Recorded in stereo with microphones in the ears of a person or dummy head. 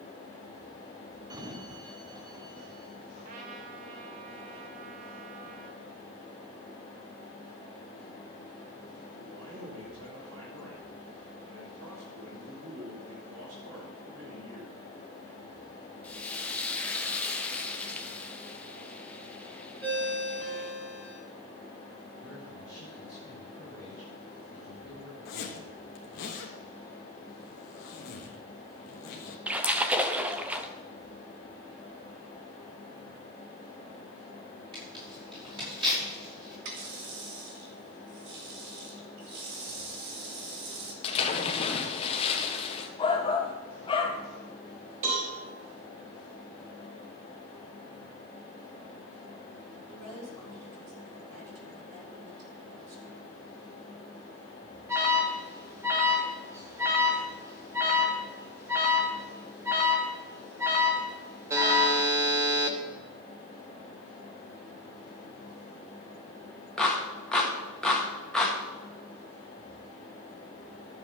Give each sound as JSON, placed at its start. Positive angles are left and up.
{"t": 1.3, "sound": "a sliding door", "side_deg": -15, "distance_m": 0.9}
{"t": 3.1, "sound": "a trumpet", "side_deg": -30, "distance_m": 1.0}
{"t": 9.2, "sound": "a man speaking", "side_deg": -70, "distance_m": 7.0}
{"t": 16.0, "sound": "frying", "side_deg": 5, "distance_m": 1.1}
{"t": 19.8, "sound": "a ringtone", "side_deg": -20, "distance_m": 4.0}
{"t": 22.2, "sound": "a man speaking", "side_deg": -65, "distance_m": 7.0}
{"t": 25.2, "sound": "a zipper", "side_deg": 45, "distance_m": 1.4}
{"t": 29.5, "sound": "a splash", "side_deg": -5, "distance_m": 1.0}
{"t": 34.7, "sound": "tearing paper", "side_deg": -20, "distance_m": 4.5}
{"t": 36.6, "sound": "a running tap", "side_deg": -55, "distance_m": 2.0}
{"t": 41.0, "sound": "a splash", "side_deg": 30, "distance_m": 1.5}
{"t": 43.0, "sound": "a shout", "side_deg": 30, "distance_m": 0.8}
{"t": 45.0, "sound": "a cowbell", "side_deg": -40, "distance_m": 5.0}
{"t": 49.9, "sound": "a woman speaking", "side_deg": -90, "distance_m": 6.0}
{"t": 54.9, "sound": "an alarm", "side_deg": -10, "distance_m": 2.5}
{"t": 61.5, "sound": "a buzzer", "side_deg": -15, "distance_m": 1.3}
{"t": 66.8, "sound": "a clap", "side_deg": 5, "distance_m": 1.7}